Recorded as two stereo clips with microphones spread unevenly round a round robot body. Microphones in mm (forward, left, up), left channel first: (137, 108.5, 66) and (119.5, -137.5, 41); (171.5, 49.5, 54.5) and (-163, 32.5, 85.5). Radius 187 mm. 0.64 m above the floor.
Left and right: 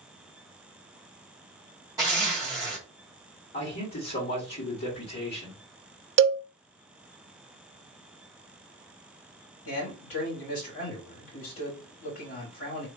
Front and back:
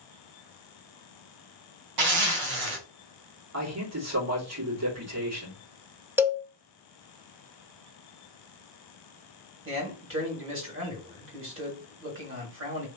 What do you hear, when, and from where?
2.0 s a zipper: 170° right, 1.4 m
3.5 s a man speaking: 145° left, 2.5 m
6.2 s a cowbell: 90° right, 0.5 m
9.7 s a man speaking: 130° left, 2.5 m